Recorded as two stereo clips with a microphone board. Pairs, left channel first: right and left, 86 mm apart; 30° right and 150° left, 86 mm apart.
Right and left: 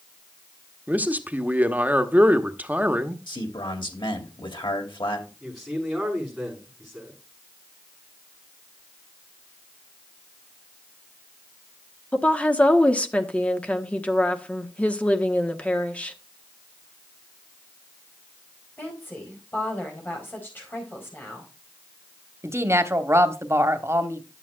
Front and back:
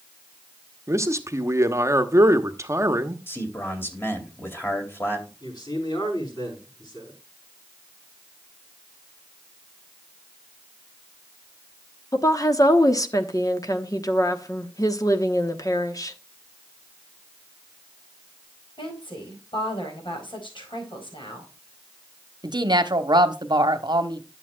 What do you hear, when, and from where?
0.9 s a man speaking: 145° left, 0.9 m
3.3 s a man speaking: 90° right, 2.5 m
5.4 s a man speaking: straight ahead, 5.5 m
12.1 s a woman speaking: 25° right, 1.1 m
18.8 s a woman speaking: 25° right, 4.5 m
22.4 s a woman speaking: 145° left, 1.0 m